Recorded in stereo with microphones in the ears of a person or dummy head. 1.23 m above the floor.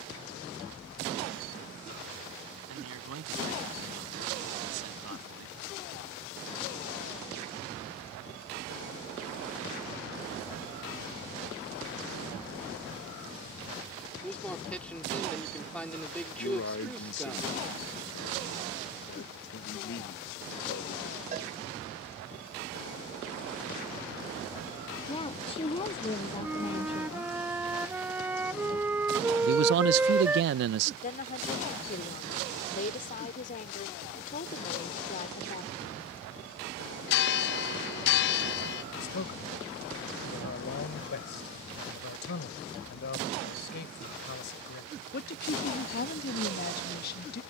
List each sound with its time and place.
2.7 s a man speaking: 85° right
14.2 s a man speaking: 5° left (ahead or behind)
16.4 s a man speaking: 65° left (ahead or behind)
21.3 s a cowbell: 40° right (ahead or behind)
25.1 s a woman speaking: 20° left (ahead or behind)
26.4 s a flute: 5° right (ahead or behind)
29.4 s a man speaking: 65° right (ahead or behind)
31.0 s a woman speaking: 35° left (ahead or behind)
37.1 s a bell: 60° left (ahead or behind)
38.9 s a man speaking: 50° left (ahead or behind)
45.1 s a woman speaking: 55° left (ahead or behind)